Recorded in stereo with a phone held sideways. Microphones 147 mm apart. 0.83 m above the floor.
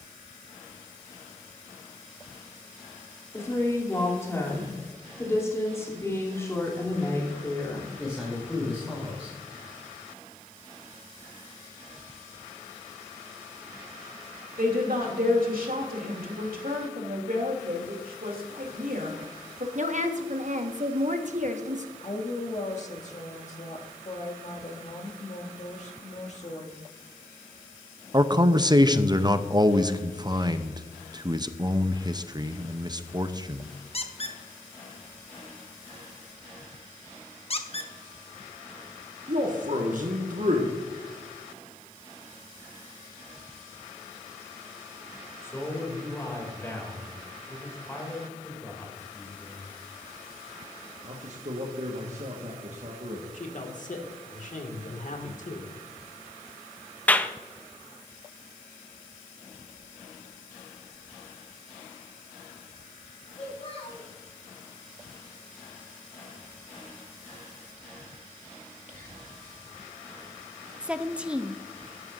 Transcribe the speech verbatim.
The three long turn, the distance being short and the night clear. 第三个 blue stars. They did not dare to shout to him to return from the railway, which was quite near. But no answer from Anne, save more tears and... I will well, said Sir Lancelot, for I have neither helm nor horse nor sword. Our conversations are not always confined to his own history and misfortune. You're frozen through. So he lies down, with his pilot forgot. I'll just go up there myself after supper. She felt sick, ashamed, and happy too. Seventeen.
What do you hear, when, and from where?
3.3 s a woman speaking: 20° left (ahead or behind), 2.5 m
8.0 s a man speaking: 5° left (ahead or behind), 4 m
14.6 s a woman speaking: 75° right (ahead or behind), 2.5 m
19.8 s a woman speaking: 55° right (ahead or behind), 1.1 m
22.0 s a woman speaking: 50° left (ahead or behind), 1.9 m
28.1 s a man speaking: 30° right (ahead or behind), 0.6 m
33.9 s a squeak: 40° left (ahead or behind), 1.0 m
39.3 s a man speaking: 65° right (ahead or behind), 1.4 m
45.4 s a man speaking: 20° left (ahead or behind), 2.5 m
51.0 s a man speaking: 50° right (ahead or behind), 1.3 m
53.3 s a man speaking: 60° left (ahead or behind), 1.9 m
57.1 s a clap: 10° left (ahead or behind), 0.6 m
63.3 s a child speaking: 45° left (ahead or behind), 4.5 m
68.9 s whispering: 65° right (ahead or behind), 2.0 m
70.8 s a woman speaking: 5° right (ahead or behind), 0.5 m